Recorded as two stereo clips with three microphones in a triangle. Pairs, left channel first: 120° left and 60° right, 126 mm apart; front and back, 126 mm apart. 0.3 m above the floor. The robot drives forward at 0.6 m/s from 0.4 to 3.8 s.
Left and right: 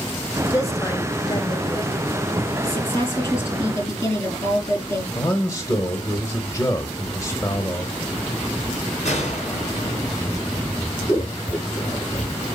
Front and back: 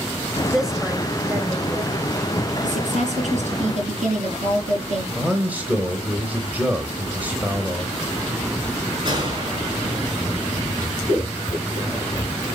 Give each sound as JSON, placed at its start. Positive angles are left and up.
{"t": 0.5, "sound": "a woman speaking", "azimuth_deg": 85, "distance_m": 1.0}
{"t": 2.6, "sound": "a woman speaking", "azimuth_deg": -175, "distance_m": 4.0}
{"t": 5.2, "sound": "a man speaking", "azimuth_deg": 125, "distance_m": 0.9}
{"t": 9.1, "sound": "a gunshot", "azimuth_deg": 130, "distance_m": 2.5}
{"t": 10.8, "sound": "scissors", "azimuth_deg": 155, "distance_m": 4.5}